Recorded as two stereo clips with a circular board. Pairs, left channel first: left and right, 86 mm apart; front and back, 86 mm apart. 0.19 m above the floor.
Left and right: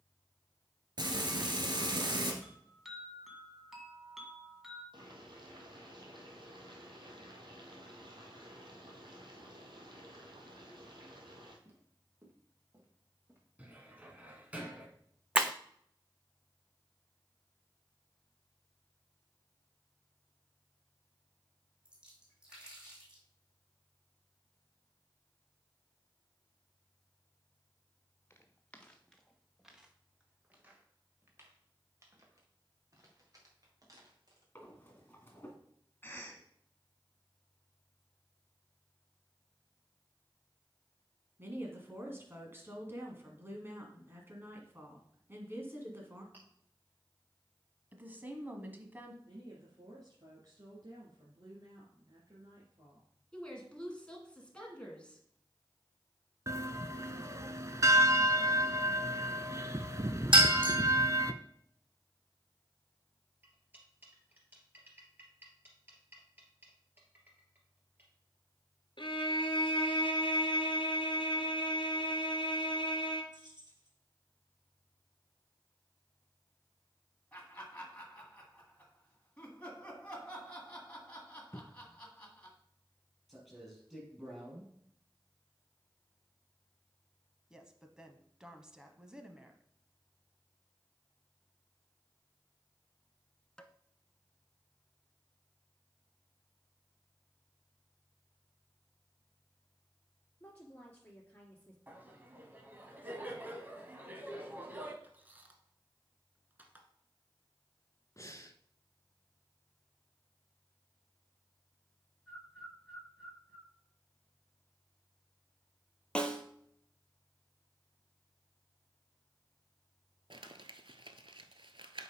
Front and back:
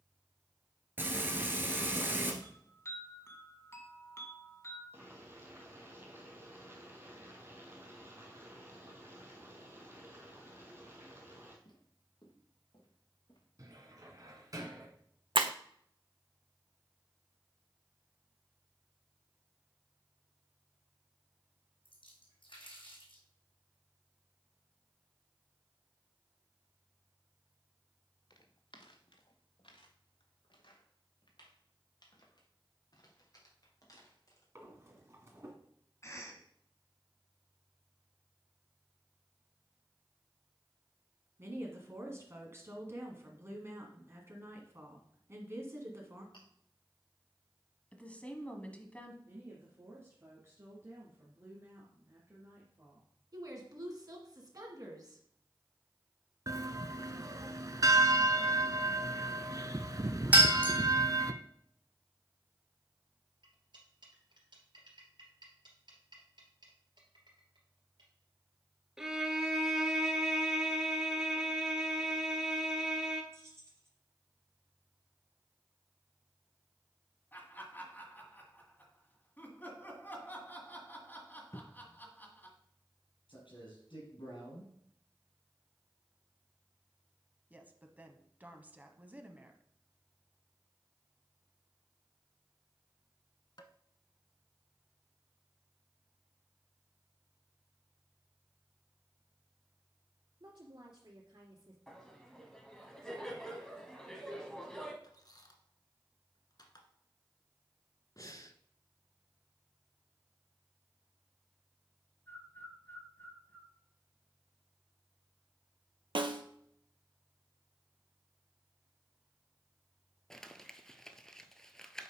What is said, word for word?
Many of the forest folk stole down from Blue Mountain after nightfall and visited the farm. At the same moment he found many of the forest folk stole down from Blue Mountain after nightfall. He wears blue silk suspenders. Dick Brown? Yes, but then Darmstadt was in America. Much obliged for your kindness, Mister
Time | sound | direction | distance
1.0 | frying | 115° right | 1.6 m
2.4 | a chime | 5° right | 1.5 m
4.9 | boiling | 120° right | 2 m
11.7 | footsteps | 30° right | 3.5 m
13.6 | a cupboard door | 155° right | 1.6 m
15.3 | breaking glass | 170° right | 0.8 m
21.9 | a splash | 10° right | 3 m
28.3 | footsteps | 25° left | 1.7 m
34.5 | breathing | 145° left | 1.9 m
36.0 | a cough | 35° left | 2 m
41.4 | a woman speaking | 140° right | 2 m
46.3 | chewing | 20° right | 5 m
47.9 | a woman speaking | 55° right | 1.2 m
49.2 | a woman speaking | 125° right | 2 m
53.3 | a woman speaking | 165° left | 2.5 m
56.5 | a bell | 140° right | 0.6 m
60.3 | breaking glass | 110° right | 3 m
63.4 | cutlery clinking | 155° right | 2.5 m
69.0 | a violin | 100° left | 1.3 m
73.3 | keys jangling | 125° right | 3.5 m
77.3 | laughter | 35° left | 1.8 m
81.5 | a cupboard door | 40° left | 0.6 m
83.3 | a man speaking | 5° right | 5.5 m
87.5 | a woman speaking | 155° right | 1.0 m
93.6 | tapping | 10° left | 0.8 m
100.4 | a woman speaking | 155° left | 2.5 m
101.9 | laughter | 75° right | 1.1 m
105.0 | a squeak | 25° right | 1.4 m
108.2 | breathing | 40° left | 0.7 m
112.3 | a bird | 20° right | 1.6 m
116.2 | a snare drum | 170° left | 1.0 m
120.3 | crumpling | 85° right | 0.7 m